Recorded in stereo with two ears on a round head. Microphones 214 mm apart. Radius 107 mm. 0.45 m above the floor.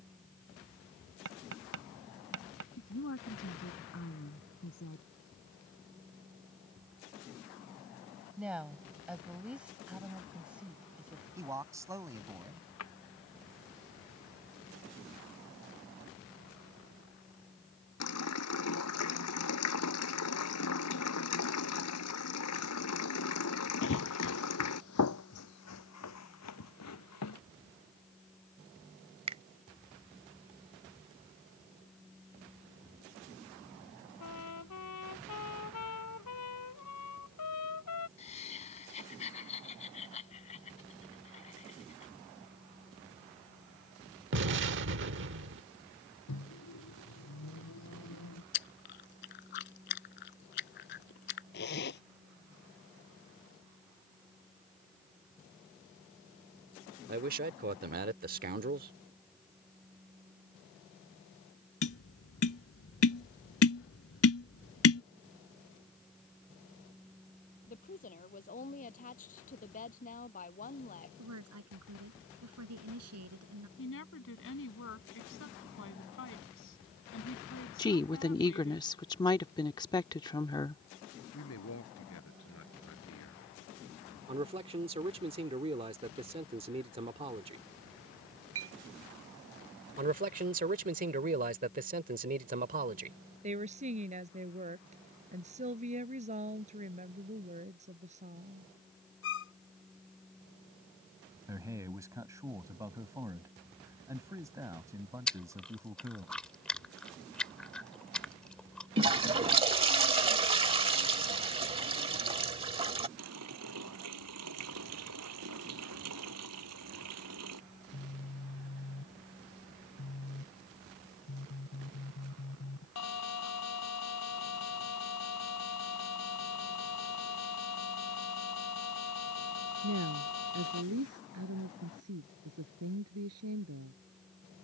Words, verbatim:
You are contented, I am, he said. Now, as the least atom of conceit is a... He walked slowly aboard. I wish I'd caught them at it, the scoundrels. The prisoner was only attached to the bed now by one leg. Words, I concluded, before the initiated in the... He never did any work except play the pipes. And he played G, with an eagerness which might have been expected from her. We may walk together tonight, my dear. On reflection, Sir Richmond seemed to realize that this sentence needed some apology. On reflection, Sir Richmond seemed to realize that this sentence needed some apology. They were singing as they worked, and Sylvia resolved to remember the words of the song. Her hair was cut short above her forehead, and frizzed out in bunches of little curls. Now, as the least atom of conceit is a thing to be ashamed of,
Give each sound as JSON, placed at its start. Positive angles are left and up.
{"t": 1.2, "sound": "tapping", "side_deg": -70}
{"t": 2.8, "sound": "a woman speaking", "side_deg": 60}
{"t": 8.4, "sound": "a woman speaking", "side_deg": -5}
{"t": 11.4, "sound": "a man speaking", "side_deg": -15}
{"t": 12.8, "sound": "a drawer", "side_deg": 70}
{"t": 18.0, "sound": "a running tap", "side_deg": 75}
{"t": 23.8, "sound": "running footsteps", "side_deg": 60}
{"t": 29.3, "sound": "a finger snap", "side_deg": -25}
{"t": 34.2, "sound": "a trumpet", "side_deg": 80}
{"t": 38.2, "sound": "laughter", "side_deg": 30}
{"t": 44.3, "sound": "an explosion", "side_deg": -55}
{"t": 46.3, "sound": "a microwave", "side_deg": 90}
{"t": 48.5, "sound": "chewing", "side_deg": 50}
{"t": 51.5, "sound": "a zipper", "side_deg": 50}
{"t": 57.1, "sound": "a man speaking", "side_deg": -40}
{"t": 61.8, "sound": "tapping", "side_deg": 65}
{"t": 67.7, "sound": "a woman speaking", "side_deg": 35}
{"t": 71.2, "sound": "a woman speaking", "side_deg": -75}
{"t": 73.8, "sound": "a woman speaking", "side_deg": 60}
{"t": 77.8, "sound": "a woman speaking", "side_deg": 20}
{"t": 81.3, "sound": "a man speaking", "side_deg": 70}
{"t": 84.3, "sound": "a man speaking", "side_deg": -25}
{"t": 88.5, "sound": "a clink", "side_deg": -65}
{"t": 90.0, "sound": "a man speaking", "side_deg": -35}
{"t": 93.4, "sound": "a woman speaking", "side_deg": -30}
{"t": 99.2, "sound": "a violin", "side_deg": 55}
{"t": 101.5, "sound": "a man speaking", "side_deg": -15}
{"t": 105.3, "sound": "chewing", "side_deg": 5}
{"t": 109.0, "sound": "a toilet flushing", "side_deg": -25}
{"t": 113.2, "sound": "a running tap", "side_deg": -80}
{"t": 117.7, "sound": "a phone buzzing", "side_deg": 80}
{"t": 123.0, "sound": "an alarm", "side_deg": 85}
{"t": 129.8, "sound": "a woman speaking", "side_deg": -75}